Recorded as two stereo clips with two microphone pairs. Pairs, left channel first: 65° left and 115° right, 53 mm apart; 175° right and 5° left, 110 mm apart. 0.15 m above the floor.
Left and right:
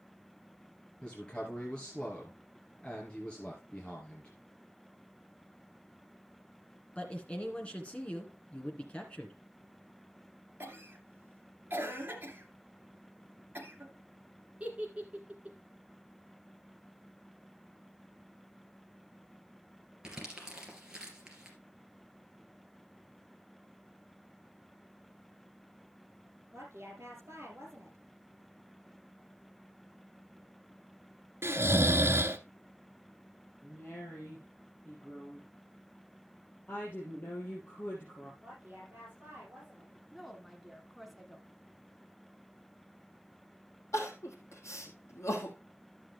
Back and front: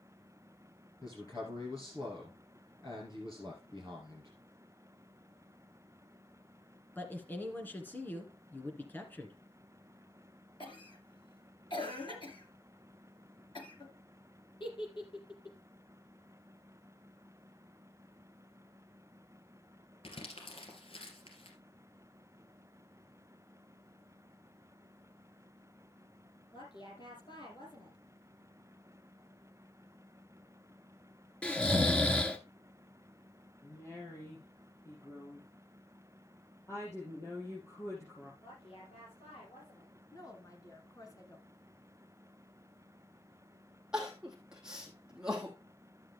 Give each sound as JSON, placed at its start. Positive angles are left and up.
{"t": 1.0, "sound": "a man speaking", "azimuth_deg": 135, "distance_m": 3.0}
{"t": 7.0, "sound": "a woman speaking", "azimuth_deg": 120, "distance_m": 1.9}
{"t": 10.6, "sound": "a cough", "azimuth_deg": -150, "distance_m": 2.5}
{"t": 14.6, "sound": "a giggle", "azimuth_deg": -170, "distance_m": 1.6}
{"t": 20.0, "sound": "crumpling", "azimuth_deg": 170, "distance_m": 2.5}
{"t": 26.5, "sound": "a woman speaking", "azimuth_deg": -135, "distance_m": 4.0}
{"t": 31.4, "sound": "snoring", "azimuth_deg": -100, "distance_m": 0.9}
{"t": 33.6, "sound": "a woman speaking", "azimuth_deg": 125, "distance_m": 4.0}
{"t": 38.4, "sound": "a woman speaking", "azimuth_deg": -165, "distance_m": 5.5}
{"t": 40.1, "sound": "a woman speaking", "azimuth_deg": 160, "distance_m": 1.3}
{"t": 43.9, "sound": "crying", "azimuth_deg": 85, "distance_m": 2.0}